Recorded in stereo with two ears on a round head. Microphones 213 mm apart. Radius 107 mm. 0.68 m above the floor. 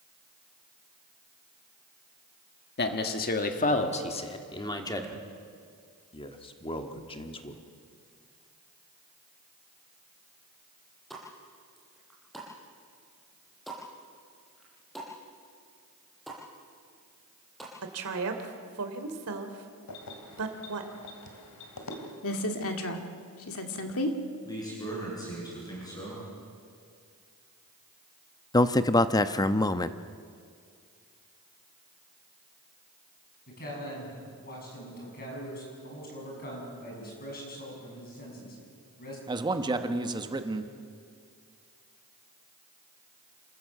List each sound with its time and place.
2.8 s a man speaking: 45° left (ahead or behind), 1.4 m; by 5.2 s 10° left (ahead or behind), 1.9 m
6.1 s a man speaking: 20° left (ahead or behind), 1.4 m
11.1 s a pop: centre (ahead or behind), 4.5 m
17.8 s a woman speaking: 70° right (ahead or behind), 2 m
19.9 s keys jangling: 85° left, 2.5 m
22.2 s a woman speaking: 65° left (ahead or behind), 2 m
24.4 s a man speaking: 15° left (ahead or behind), 8.5 m
28.5 s a man speaking: 15° left (ahead or behind), 0.5 m
33.5 s a man speaking: 40° left (ahead or behind), 7 m
39.3 s a man speaking: 20° right (ahead or behind), 1.0 m